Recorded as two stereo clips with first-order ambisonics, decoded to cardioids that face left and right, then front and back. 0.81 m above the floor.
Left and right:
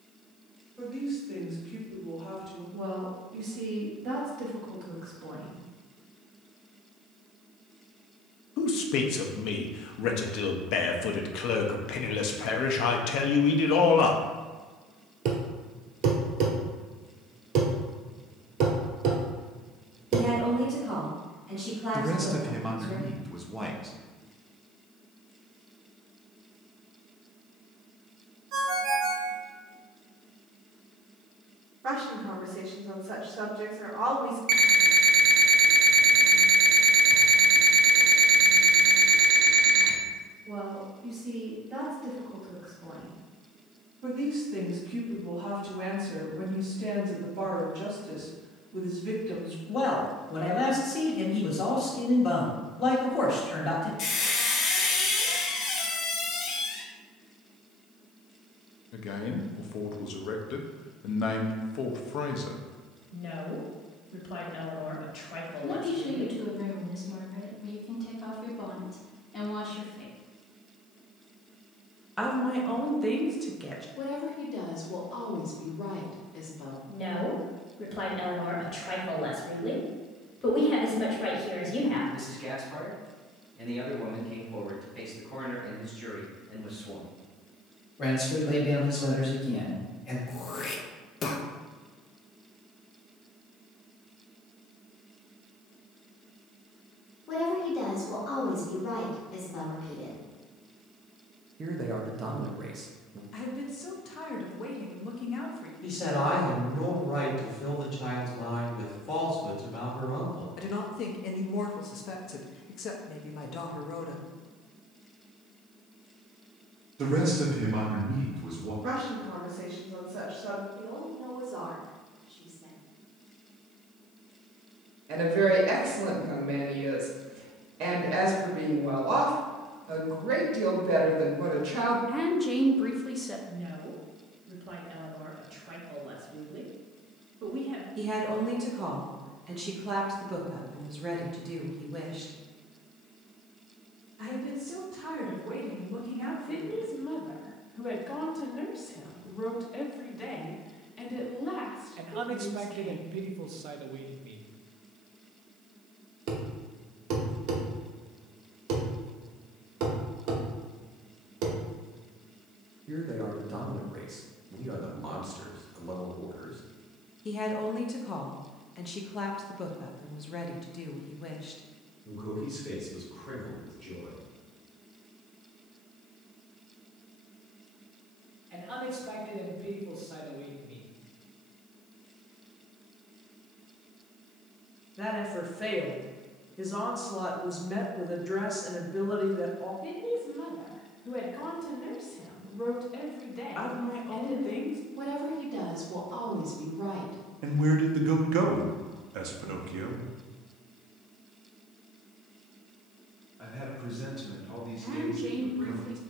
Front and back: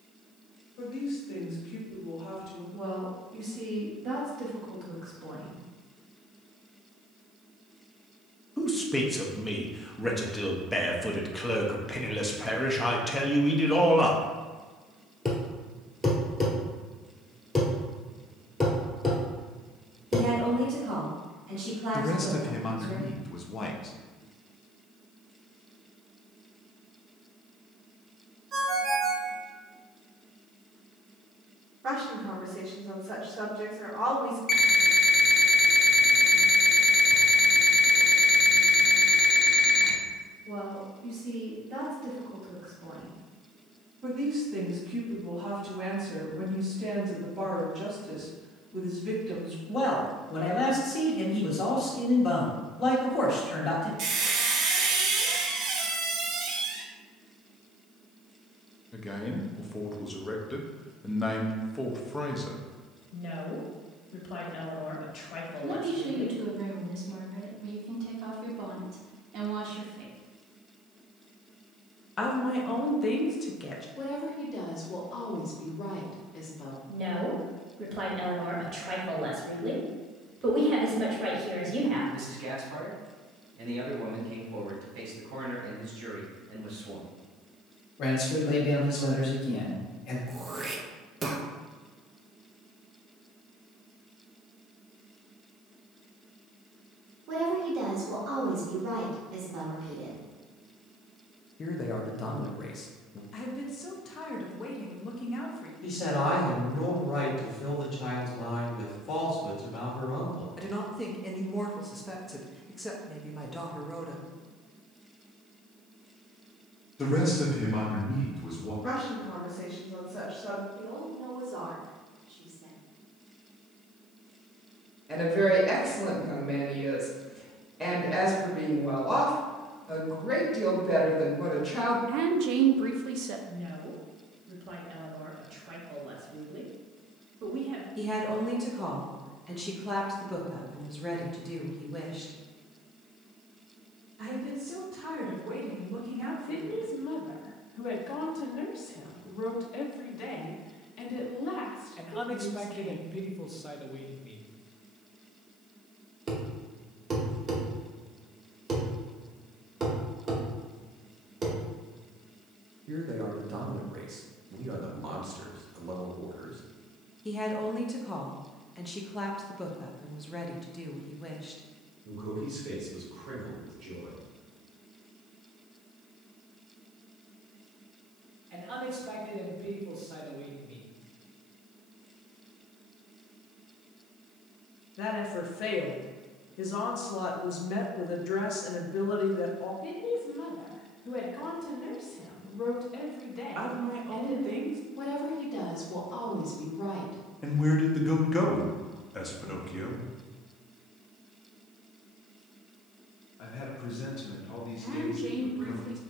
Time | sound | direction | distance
0.8 | a woman speaking | 5° right | 1.7 m
2.7 | a woman speaking | 130° right | 1.2 m
8.6 | a man speaking | 85° left | 0.6 m
15.2 | a thud | 85° right | 1.2 m
20.1 | a woman speaking | 175° left | 1.8 m
21.9 | a man speaking | 10° right | 0.5 m
28.5 | a ringtone | 120° right | 1.8 m
31.8 | a woman speaking | 130° right | 1.9 m
34.5 | an alarm clock | 70° right | 0.6 m
40.5 | a woman speaking | 160° right | 1.7 m
44.0 | a woman speaking | 115° right | 1.9 m
49.7 | a man speaking | 35° left | 1.4 m
54.0 | a squeak | 140° left | 0.8 m
58.9 | a man speaking | 80° left | 0.6 m
63.1 | a woman speaking | 45° left | 1.4 m
65.6 | a woman speaking | 165° left | 1.2 m
72.2 | a woman speaking | straight ahead | 0.6 m
74.0 | a woman speaking | 50° left | 1.2 m
76.9 | a woman speaking | 135° left | 1.3 m
82.1 | a man speaking | 175° right | 2 m
88.0 | a man speaking | 35° left | 1.3 m
90.3 | throat clearing | 125° left | 0.5 m
97.3 | a woman speaking | 145° left | 1.0 m
101.6 | a man speaking | 40° right | 0.7 m
103.3 | a woman speaking | 50° left | 0.8 m
105.8 | a man speaking | 45° left | 1.5 m
110.6 | a woman speaking | 85° left | 0.7 m
117.0 | a man speaking | 65° right | 1.0 m
118.8 | a woman speaking | 90° right | 1.5 m
120.8 | a woman speaking | 160° right | 2 m
125.1 | a woman speaking | 95° right | 1.3 m
132.1 | a woman speaking | 175° left | 0.5 m
133.5 | a woman speaking | 135° right | 1.2 m
138.0 | a woman speaking | 100° right | 0.9 m
144.2 | a woman speaking | 135° right | 1.9 m
146.5 | a woman speaking | 20° left | 1.1 m
152.0 | a man speaking | 85° right | 0.6 m
156.3 | a thud | 115° right | 0.9 m
162.9 | a man speaking | 145° right | 0.9 m
167.2 | a woman speaking | 65° left | 0.5 m
172.1 | a man speaking | 170° right | 1.8 m
178.5 | a man speaking | 145° right | 1.9 m
185.0 | a woman speaking | 10° left | 0.7 m
189.8 | a woman speaking | 35° left | 0.8 m
193.6 | a woman speaking | 140° left | 0.9 m
195.0 | a woman speaking | 45° right | 1.0 m
197.4 | a man speaking | 80° right | 0.8 m
203.4 | a man speaking | 10° right | 0.8 m
204.8 | a woman speaking | 110° right | 0.8 m